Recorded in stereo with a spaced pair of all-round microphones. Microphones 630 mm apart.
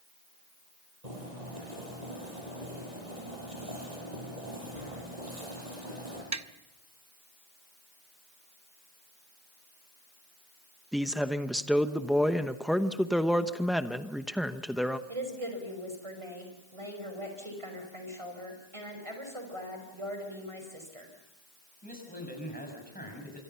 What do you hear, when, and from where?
1.0 s boiling: 75° right (ahead or behind), 7.5 m
6.3 s tapping: 25° right (ahead or behind), 0.6 m
10.9 s a man speaking: centre (ahead or behind), 0.9 m
15.1 s a woman speaking: 50° right (ahead or behind), 5.5 m
21.8 s a man speaking: 15° left (ahead or behind), 6.5 m